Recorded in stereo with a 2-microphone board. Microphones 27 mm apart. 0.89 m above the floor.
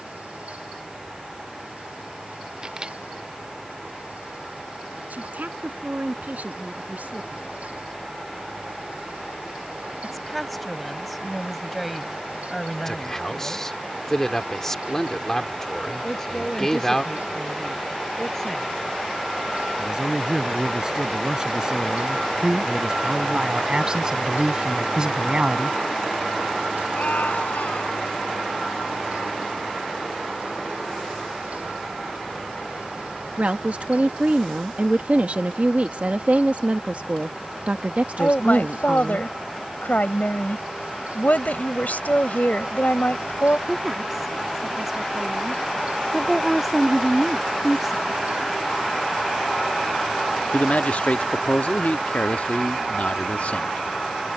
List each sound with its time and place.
2.6 s a camera shutter: 35° right (ahead or behind)
5.1 s a woman speaking: 75° right (ahead or behind)
10.0 s a woman speaking: centre (ahead or behind)
12.8 s a man speaking: 20° left (ahead or behind)
16.0 s a woman speaking: 15° left (ahead or behind)
19.8 s a man speaking: 30° right (ahead or behind)
22.4 s a man speaking: 35° right (ahead or behind)
26.9 s a scream: 75° left (ahead or behind)
33.4 s a woman speaking: 60° right (ahead or behind)
38.2 s a woman speaking: 75° left (ahead or behind)
43.7 s a woman speaking: 15° right (ahead or behind)
50.5 s a man speaking: 65° left (ahead or behind)